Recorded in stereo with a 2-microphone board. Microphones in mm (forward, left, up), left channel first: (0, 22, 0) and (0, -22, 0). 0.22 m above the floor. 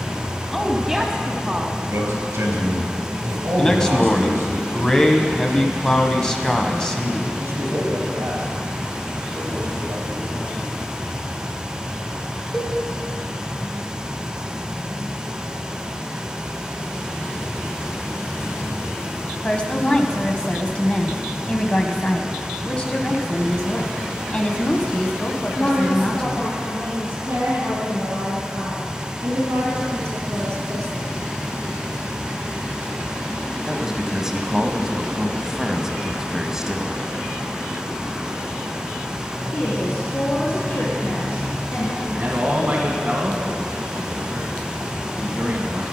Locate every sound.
0.5 s a woman speaking: 5° left (ahead or behind), 1.2 m; by 1.7 s 25° right (ahead or behind), 1.3 m
1.9 s a man speaking: 65° right (ahead or behind), 4 m
3.6 s a man speaking: 15° left (ahead or behind), 1.3 m
7.4 s a man speaking: 70° right (ahead or behind), 4.5 m
12.5 s a cowbell: 10° left (ahead or behind), 1.1 m
19.4 s a woman speaking: 25° left (ahead or behind), 1.3 m
25.6 s a woman speaking: 50° left (ahead or behind), 4.5 m
27.3 s a woman speaking: 75° right (ahead or behind), 4.5 m
33.7 s a man speaking: 10° right (ahead or behind), 1.0 m
39.5 s a woman speaking: 65° left (ahead or behind), 3 m
42.0 s a man speaking: 35° right (ahead or behind), 1.5 m